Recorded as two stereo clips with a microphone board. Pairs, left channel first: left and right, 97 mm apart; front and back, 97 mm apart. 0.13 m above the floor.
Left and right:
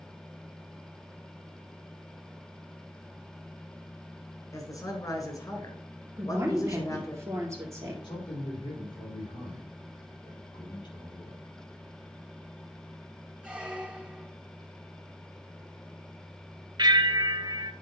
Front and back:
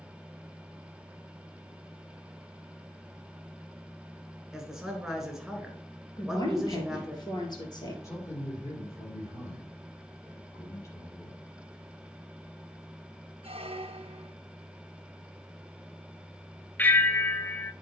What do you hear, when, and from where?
4.5 s a man speaking: 100° left, 1.7 m
6.2 s a woman speaking: 35° right, 2.5 m
8.0 s a man speaking: 55° left, 4.5 m
13.4 s a squeak: 165° right, 0.7 m
16.8 s a bell: 65° right, 0.7 m